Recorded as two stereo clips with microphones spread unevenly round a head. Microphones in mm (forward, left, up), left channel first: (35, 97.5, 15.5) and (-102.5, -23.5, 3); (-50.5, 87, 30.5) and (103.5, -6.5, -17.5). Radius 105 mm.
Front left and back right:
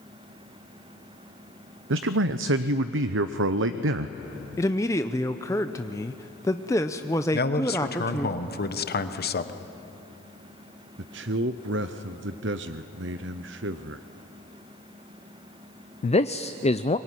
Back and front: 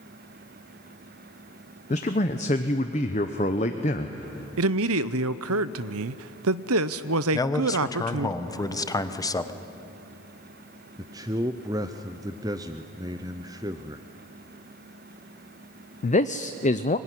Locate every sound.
1.9 s a man speaking: 155° right, 0.7 m
4.6 s a man speaking: 35° right, 0.6 m
7.3 s a man speaking: 75° left, 1.3 m
11.0 s a man speaking: 100° right, 0.6 m
16.0 s a man speaking: 100° left, 0.5 m